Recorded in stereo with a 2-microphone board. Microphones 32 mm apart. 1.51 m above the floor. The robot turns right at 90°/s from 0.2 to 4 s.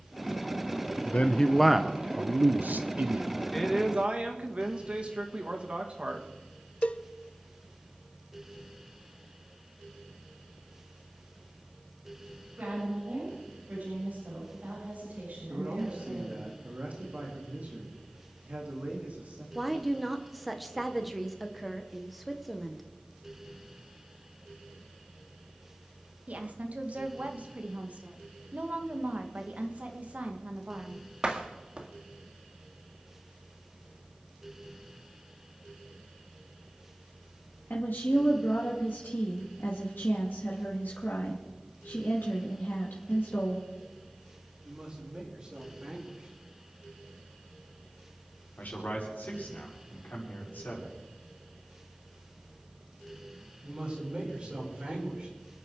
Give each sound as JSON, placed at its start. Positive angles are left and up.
{"t": 1.1, "sound": "a man speaking", "azimuth_deg": 125, "distance_m": 0.7}
{"t": 3.5, "sound": "a man speaking", "azimuth_deg": 175, "distance_m": 2.0}
{"t": 6.8, "sound": "a cowbell", "side_deg": 40, "distance_m": 0.5}
{"t": 12.6, "sound": "a woman speaking", "side_deg": -55, "distance_m": 7.5}
{"t": 15.5, "sound": "a man speaking", "side_deg": -45, "distance_m": 2.5}
{"t": 19.6, "sound": "a woman speaking", "side_deg": 0, "distance_m": 1.2}
{"t": 26.3, "sound": "a woman speaking", "side_deg": -50, "distance_m": 2.0}
{"t": 31.2, "sound": "a door slam", "side_deg": -30, "distance_m": 1.7}
{"t": 37.7, "sound": "a woman speaking", "side_deg": 80, "distance_m": 2.0}
{"t": 44.6, "sound": "a man speaking", "side_deg": -25, "distance_m": 3.5}
{"t": 48.6, "sound": "a man speaking", "side_deg": 70, "distance_m": 5.5}
{"t": 53.6, "sound": "a man speaking", "side_deg": -30, "distance_m": 6.5}